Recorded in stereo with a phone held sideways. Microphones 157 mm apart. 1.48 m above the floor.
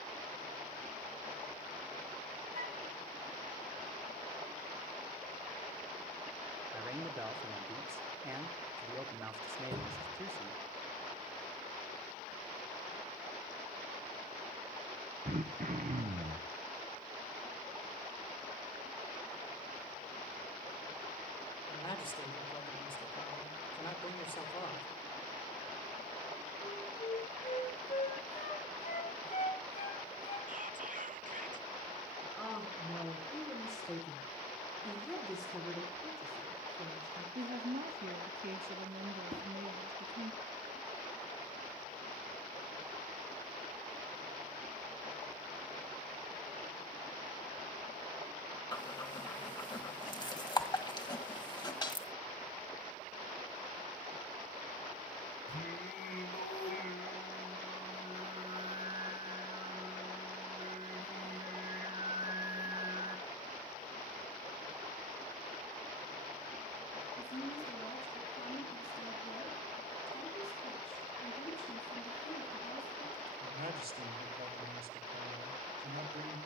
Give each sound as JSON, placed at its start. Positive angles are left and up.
{"t": 2.5, "sound": "a flute", "side_deg": -75, "distance_m": 3.0}
{"t": 6.7, "sound": "a man speaking", "side_deg": -15, "distance_m": 1.4}
{"t": 9.7, "sound": "a cupboard door", "side_deg": -45, "distance_m": 2.5}
{"t": 15.2, "sound": "throat clearing", "side_deg": -60, "distance_m": 1.0}
{"t": 21.7, "sound": "a man speaking", "side_deg": 30, "distance_m": 2.5}
{"t": 26.6, "sound": "a flute", "side_deg": 60, "distance_m": 5.0}
{"t": 30.5, "sound": "whispering", "side_deg": -55, "distance_m": 0.8}
{"t": 32.4, "sound": "a woman speaking", "side_deg": 5, "distance_m": 8.5}
{"t": 37.4, "sound": "a woman speaking", "side_deg": -75, "distance_m": 1.1}
{"t": 39.3, "sound": "a zipper", "side_deg": -70, "distance_m": 2.5}
{"t": 48.7, "sound": "breathing", "side_deg": 30, "distance_m": 1.7}
{"t": 55.5, "sound": "singing", "side_deg": 80, "distance_m": 3.5}
{"t": 67.2, "sound": "a woman speaking", "side_deg": 45, "distance_m": 9.0}
{"t": 73.4, "sound": "a man speaking", "side_deg": -75, "distance_m": 3.0}